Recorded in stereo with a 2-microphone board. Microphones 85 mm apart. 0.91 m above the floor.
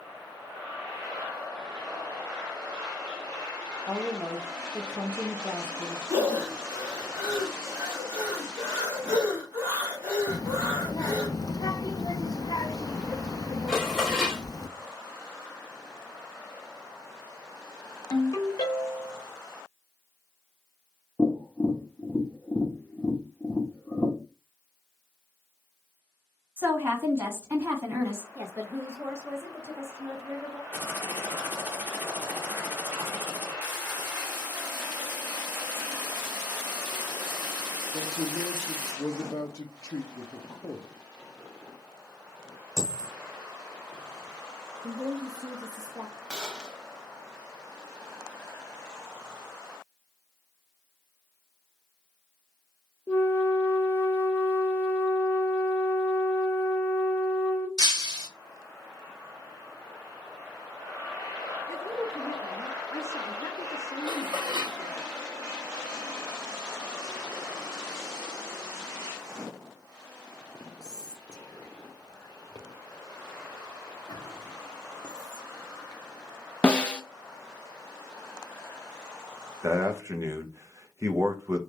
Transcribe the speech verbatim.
All your life, with crunching classes. So half in jest and half in earnest. Yes, but whose horse was it that took us to North River? Doctor Nancy was about to treat with a cold. The way you seem to suspect. That afternoon, he worked with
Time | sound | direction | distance
3.9 | a woman speaking | 20° right (ahead or behind) | 1.1 m
6.1 | breathing | 30° right (ahead or behind) | 1.7 m
10.3 | a child speaking | 50° left (ahead or behind) | 0.5 m
13.7 | dishes clattering | 5° left (ahead or behind) | 1.4 m
18.1 | a ringtone | 50° left (ahead or behind) | 1.1 m
21.2 | tapping | 20° left (ahead or behind) | 0.9 m
26.6 | a woman speaking | 25° right (ahead or behind) | 1.8 m
28.4 | a woman speaking | 30° right (ahead or behind) | 0.8 m
30.7 | typing on a keyboard | 25° right (ahead or behind) | 0.8 m
33.6 | frying | 25° right (ahead or behind) | 1.0 m
37.9 | a man speaking | 40° left (ahead or behind) | 0.6 m
42.8 | a dropped coin | 40° right (ahead or behind) | 1.7 m
44.8 | a woman speaking | 45° right (ahead or behind) | 0.6 m
46.3 | a gunshot | 5° right (ahead or behind) | 0.9 m
53.1 | a flute | 20° left (ahead or behind) | 0.6 m
57.8 | breaking glass | 50° right (ahead or behind) | 1.0 m
61.7 | a woman speaking | 35° left (ahead or behind) | 0.7 m
64.0 | dishes clattering | 55° right (ahead or behind) | 1.0 m
70.8 | whispering | 50° left (ahead or behind) | 0.7 m
76.6 | a snare drum | 15° left (ahead or behind) | 0.6 m
79.6 | a man speaking | 35° right (ahead or behind) | 0.6 m